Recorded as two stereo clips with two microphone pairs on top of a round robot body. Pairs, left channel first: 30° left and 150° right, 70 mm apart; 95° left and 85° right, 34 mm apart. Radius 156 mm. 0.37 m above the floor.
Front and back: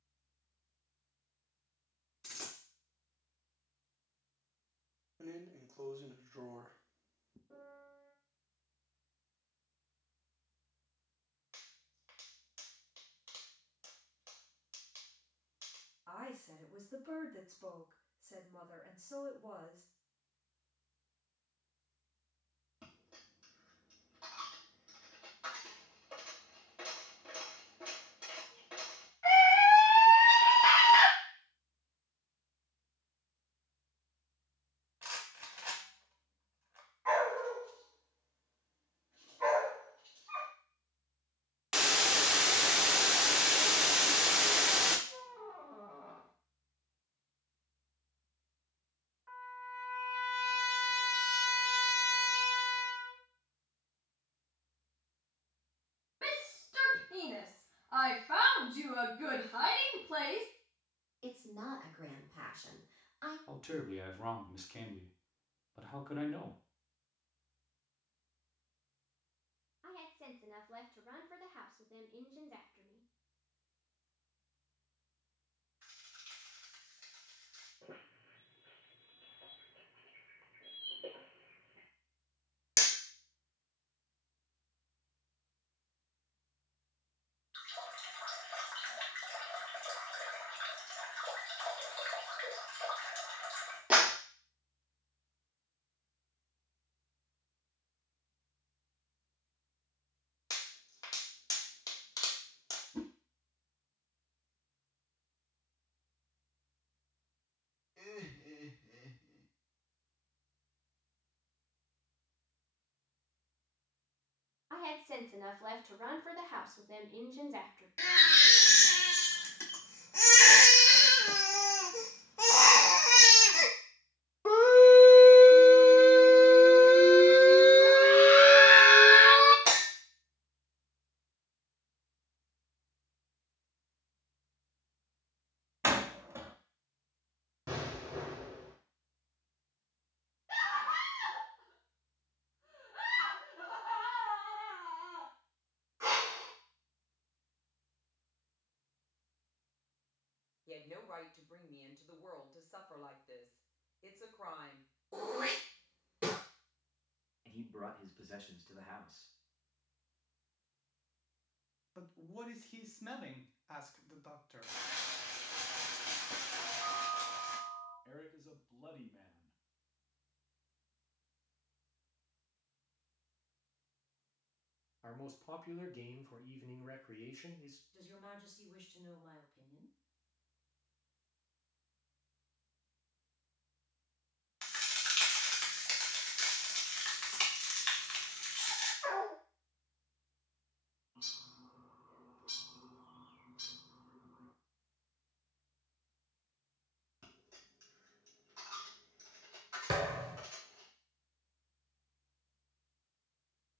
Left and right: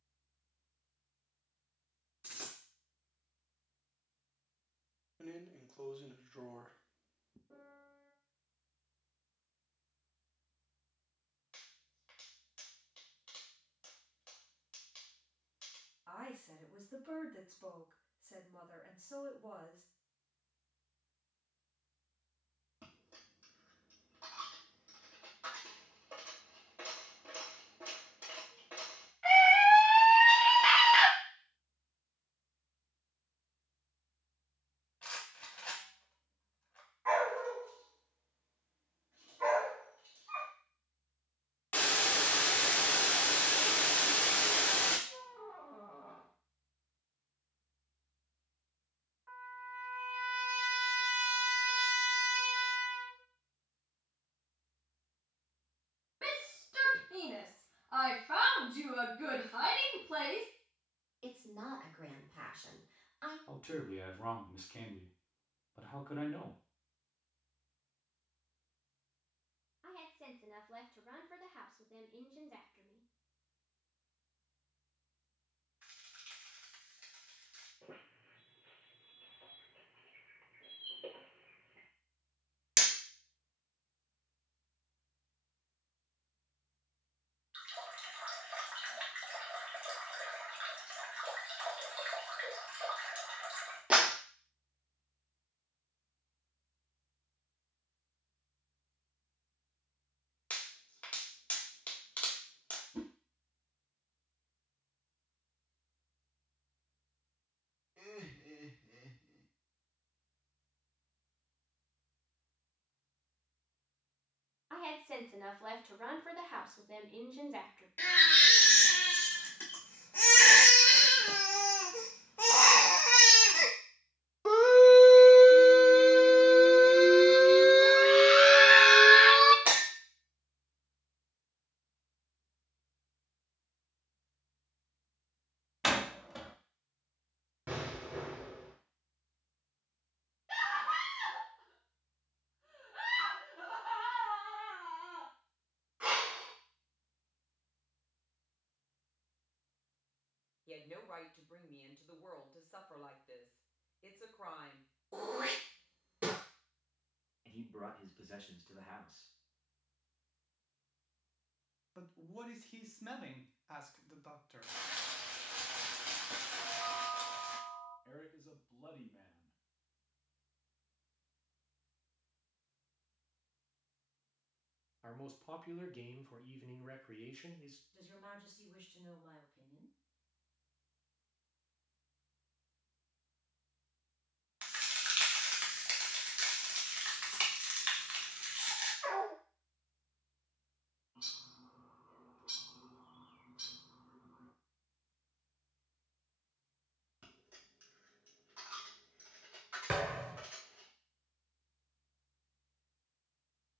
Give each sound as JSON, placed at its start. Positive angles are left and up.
{"t": 2.2, "sound": "a dropped coin", "azimuth_deg": -55, "distance_m": 2.5}
{"t": 5.2, "sound": "a drawer", "azimuth_deg": -125, "distance_m": 0.6}
{"t": 7.5, "sound": "a piano", "azimuth_deg": -60, "distance_m": 2.5}
{"t": 11.5, "sound": "a pop", "azimuth_deg": 155, "distance_m": 0.6}
{"t": 16.1, "sound": "a woman speaking", "azimuth_deg": -105, "distance_m": 2.5}
{"t": 22.8, "sound": "a dropped coin", "azimuth_deg": -70, "distance_m": 2.5}
{"t": 29.2, "sound": "a scream", "azimuth_deg": 10, "distance_m": 1.4}
{"t": 35.0, "sound": "a rattle", "azimuth_deg": 150, "distance_m": 0.6}
{"t": 37.0, "sound": "a dog barking", "azimuth_deg": -80, "distance_m": 1.2}
{"t": 41.7, "sound": "a hiss", "azimuth_deg": 130, "distance_m": 0.6}
{"t": 45.1, "sound": "a squeak", "azimuth_deg": 130, "distance_m": 0.7}
{"t": 49.3, "sound": "a trumpet", "azimuth_deg": -75, "distance_m": 3.0}
{"t": 56.2, "sound": "a shout", "azimuth_deg": -85, "distance_m": 1.3}
{"t": 61.2, "sound": "a woman speaking", "azimuth_deg": -100, "distance_m": 2.0}
{"t": 63.5, "sound": "a man speaking", "azimuth_deg": 120, "distance_m": 1.3}
{"t": 69.8, "sound": "a woman speaking", "azimuth_deg": -90, "distance_m": 1.4}
{"t": 75.8, "sound": "a crack", "azimuth_deg": -90, "distance_m": 2.0}
{"t": 77.8, "sound": "a squeak", "azimuth_deg": -115, "distance_m": 0.9}
{"t": 82.8, "sound": "hammering", "azimuth_deg": -15, "distance_m": 0.8}
{"t": 87.5, "sound": "a running tap", "azimuth_deg": -40, "distance_m": 1.6}
{"t": 93.9, "sound": "a clap", "azimuth_deg": -85, "distance_m": 1.2}
{"t": 100.5, "sound": "a pop", "azimuth_deg": 55, "distance_m": 1.1}
{"t": 102.9, "sound": "a whoosh", "azimuth_deg": -100, "distance_m": 2.5}
{"t": 108.0, "sound": "laughter", "azimuth_deg": -55, "distance_m": 2.5}
{"t": 114.7, "sound": "a woman speaking", "azimuth_deg": -125, "distance_m": 1.4}
{"t": 118.0, "sound": "a baby crying", "azimuth_deg": 85, "distance_m": 0.7}
{"t": 124.5, "sound": "a scream", "azimuth_deg": 10, "distance_m": 0.8}
{"t": 129.7, "sound": "breaking glass", "azimuth_deg": -95, "distance_m": 2.5}
{"t": 135.8, "sound": "a door slam", "azimuth_deg": -145, "distance_m": 0.6}
{"t": 137.7, "sound": "an explosion", "azimuth_deg": -100, "distance_m": 2.5}
{"t": 140.5, "sound": "a scream", "azimuth_deg": -15, "distance_m": 1.4}
{"t": 146.0, "sound": "breathing", "azimuth_deg": -110, "distance_m": 2.0}
{"t": 150.7, "sound": "a woman speaking", "azimuth_deg": 65, "distance_m": 1.3}
{"t": 155.1, "sound": "throat clearing", "azimuth_deg": -85, "distance_m": 2.0}
{"t": 157.4, "sound": "a man speaking", "azimuth_deg": -80, "distance_m": 1.9}
{"t": 161.9, "sound": "a man speaking", "azimuth_deg": -50, "distance_m": 1.1}
{"t": 164.6, "sound": "crumpling", "azimuth_deg": -90, "distance_m": 1.1}
{"t": 166.6, "sound": "a chime", "azimuth_deg": -120, "distance_m": 1.5}
{"t": 168.1, "sound": "a man speaking", "azimuth_deg": 110, "distance_m": 1.7}
{"t": 175.0, "sound": "a man speaking", "azimuth_deg": 30, "distance_m": 1.1}
{"t": 177.9, "sound": "a woman speaking", "azimuth_deg": -60, "distance_m": 3.0}
{"t": 184.6, "sound": "a crack", "azimuth_deg": -45, "distance_m": 1.3}
{"t": 189.0, "sound": "a dog barking", "azimuth_deg": -30, "distance_m": 1.8}
{"t": 191.2, "sound": "a bird", "azimuth_deg": -95, "distance_m": 2.0}
{"t": 197.2, "sound": "a dropped coin", "azimuth_deg": -100, "distance_m": 2.5}
{"t": 199.9, "sound": "a thud", "azimuth_deg": -130, "distance_m": 0.7}